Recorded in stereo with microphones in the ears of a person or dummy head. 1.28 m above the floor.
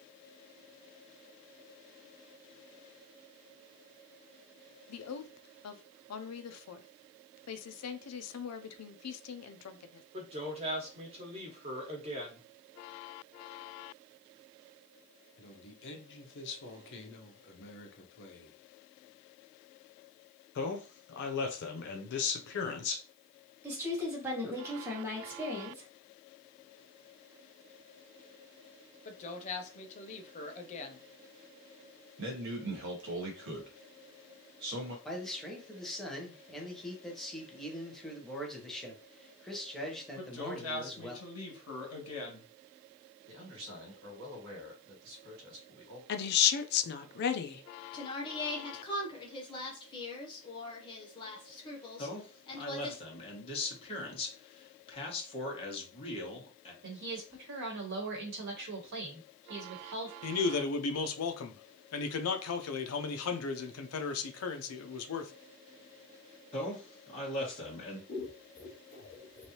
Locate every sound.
4.9 s a woman speaking: 80° left, 0.5 m
10.1 s a woman speaking: 30° right (ahead or behind), 1.0 m
15.4 s a man speaking: 65° left (ahead or behind), 1.0 m
20.6 s a man speaking: 60° left (ahead or behind), 0.7 m
23.6 s a woman speaking: 15° right (ahead or behind), 1.0 m
29.1 s a woman speaking: 40° left (ahead or behind), 0.7 m
32.2 s a man speaking: 60° right (ahead or behind), 1.1 m
35.0 s a man speaking: centre (ahead or behind), 1.0 m
40.2 s a woman speaking: 70° left (ahead or behind), 1.9 m
43.3 s a man speaking: 70° right (ahead or behind), 1.6 m
46.1 s a woman speaking: 55° left (ahead or behind), 0.5 m
47.9 s a woman speaking: 25° left (ahead or behind), 0.8 m
52.0 s a man speaking: 30° left (ahead or behind), 1.4 m
56.8 s a woman speaking: 55° right (ahead or behind), 1.0 m
60.2 s a man speaking: 85° left, 0.6 m
66.5 s a man speaking: 30° left (ahead or behind), 1.4 m
68.1 s scissors: 35° left (ahead or behind), 1.0 m